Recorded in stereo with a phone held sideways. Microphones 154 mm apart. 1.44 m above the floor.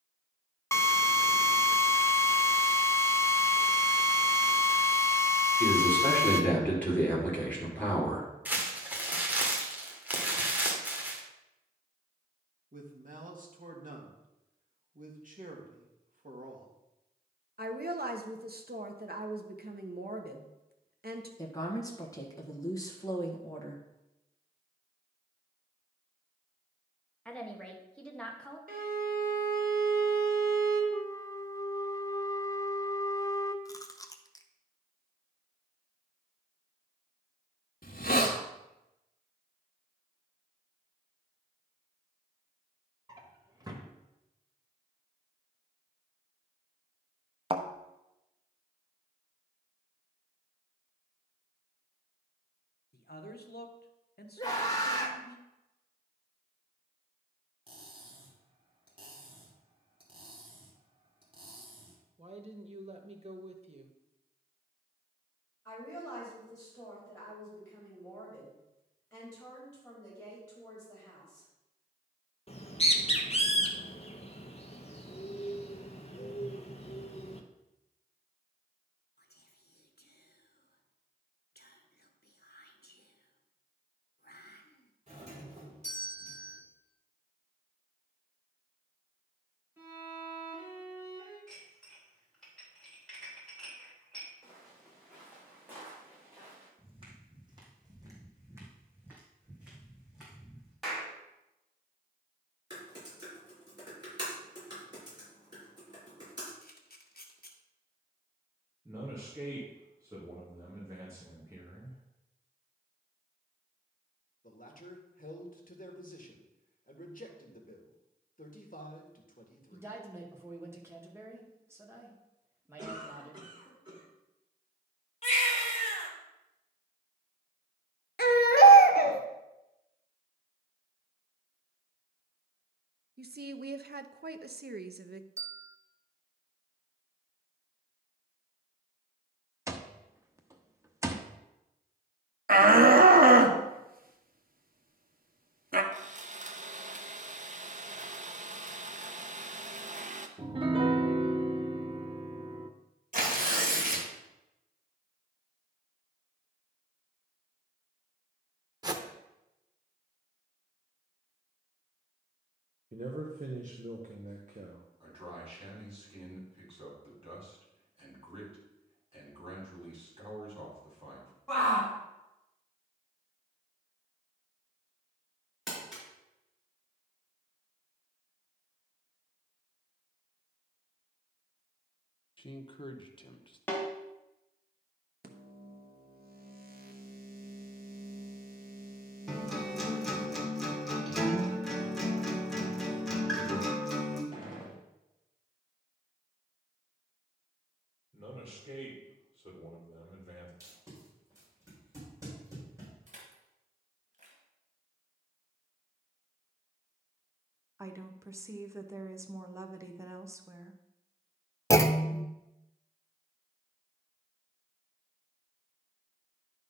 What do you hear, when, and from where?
0.7 s a drill: 20° left (ahead or behind), 0.8 m
5.6 s a man speaking: 10° left (ahead or behind), 5 m
8.4 s crumpling: 10° right (ahead or behind), 1.9 m
12.7 s a man speaking: 55° right (ahead or behind), 1.9 m
17.6 s a woman speaking: 75° right (ahead or behind), 1.3 m
21.4 s a woman speaking: 20° left (ahead or behind), 1.6 m
27.2 s a woman speaking: 5° left (ahead or behind), 1.6 m
28.7 s a violin: 60° right (ahead or behind), 1.7 m
30.9 s a flute: 20° left (ahead or behind), 0.5 m
33.6 s chewing: 20° left (ahead or behind), 0.7 m
37.8 s a hiss: 65° left (ahead or behind), 1.4 m
43.1 s a drawer: 25° right (ahead or behind), 1.3 m
47.5 s a thud: 35° right (ahead or behind), 0.8 m
52.9 s a man speaking: 80° left, 1.0 m
54.4 s a scream: 20° left (ahead or behind), 2 m
57.7 s cutlery clinking: 35° right (ahead or behind), 2.5 m
62.2 s a woman speaking: 40° right (ahead or behind), 1.1 m
65.7 s a woman speaking: 5° left (ahead or behind), 4.5 m
72.5 s a bird: 40° left (ahead or behind), 1.0 m
79.2 s whispering: 80° left, 1.3 m
85.1 s a doorbell: 45° right (ahead or behind), 3 m
89.8 s a violin: 15° right (ahead or behind), 3.5 m
91.5 s dishes clattering: 5° left (ahead or behind), 3 m
94.4 s footsteps: centre (ahead or behind), 5.5 m; by 96.7 s 20° right (ahead or behind), 6.5 m
96.8 s footsteps: 40° right (ahead or behind), 3 m; by 100.7 s centre (ahead or behind), 4.5 m
100.8 s a clap: centre (ahead or behind), 3.5 m
102.7 s typing on a keyboard: 25° right (ahead or behind), 5 m
106.6 s a camera shutter: 75° left (ahead or behind), 1.5 m
108.8 s a man speaking: 20° right (ahead or behind), 2.5 m
114.4 s a man speaking: 60° left (ahead or behind), 1.7 m
119.7 s a man speaking: 15° right (ahead or behind), 1.9 m
122.8 s a cough: 30° right (ahead or behind), 4 m
125.2 s a baby crying: 45° left (ahead or behind), 1.7 m
128.2 s a baby crying: 75° left (ahead or behind), 1.1 m
133.2 s a woman speaking: 85° right, 0.6 m
135.4 s a bell: 15° right (ahead or behind), 0.5 m
139.7 s an alarm clock: 20° right (ahead or behind), 0.8 m
142.5 s a shout: 65° right (ahead or behind), 1.1 m
145.9 s sawing: 50° right (ahead or behind), 0.8 m
150.4 s a piano: 30° right (ahead or behind), 0.8 m
153.1 s tearing paper: 60° right (ahead or behind), 2.5 m
158.8 s a whoosh: 25° right (ahead or behind), 0.8 m
162.9 s a man speaking: 55° right (ahead or behind), 1.0 m
165.0 s a man speaking: 35° right (ahead or behind), 4.5 m
171.5 s a shout: 5° left (ahead or behind), 2.5 m
175.7 s crumpling: centre (ahead or behind), 4.5 m
182.4 s a man speaking: 30° left (ahead or behind), 1.0 m
183.7 s a snare drum: 10° left (ahead or behind), 1.8 m
185.2 s a microwave: 65° right (ahead or behind), 1.0 m
189.3 s a guitar: centre (ahead or behind), 2 m
194.3 s a gunshot: 30° right (ahead or behind), 4 m
198.1 s a man speaking: 40° right (ahead or behind), 3.5 m
200.6 s tape being pulled: 20° right (ahead or behind), 5 m
203.1 s crushing: 45° right (ahead or behind), 3 m
207.8 s a woman speaking: 20° right (ahead or behind), 0.7 m
211.7 s a clunk: 20° left (ahead or behind), 0.6 m